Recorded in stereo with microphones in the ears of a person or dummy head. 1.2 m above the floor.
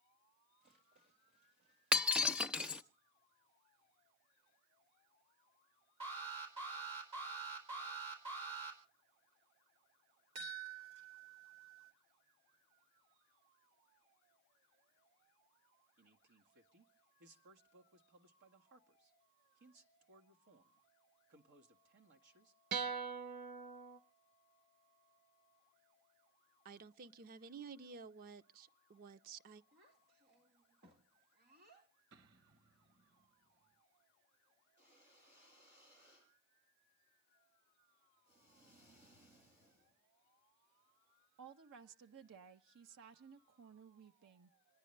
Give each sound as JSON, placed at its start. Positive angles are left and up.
{"t": 0.6, "sound": "a rattle", "side_deg": -50, "distance_m": 5.5}
{"t": 1.9, "sound": "breaking glass", "side_deg": -10, "distance_m": 0.5}
{"t": 6.0, "sound": "an alarm", "side_deg": -35, "distance_m": 4.5}
{"t": 10.3, "sound": "a chime", "side_deg": -85, "distance_m": 3.0}
{"t": 16.0, "sound": "a man speaking", "side_deg": -70, "distance_m": 1.7}
{"t": 22.7, "sound": "a guitar", "side_deg": -45, "distance_m": 0.6}
{"t": 26.6, "sound": "a woman speaking", "side_deg": -40, "distance_m": 0.6}
{"t": 29.7, "sound": "a child speaking", "side_deg": -60, "distance_m": 2.0}
{"t": 32.1, "sound": "an explosion", "side_deg": -50, "distance_m": 1.2}
{"t": 34.8, "sound": "breathing", "side_deg": -55, "distance_m": 7.0}
{"t": 41.4, "sound": "a woman speaking", "side_deg": -80, "distance_m": 0.8}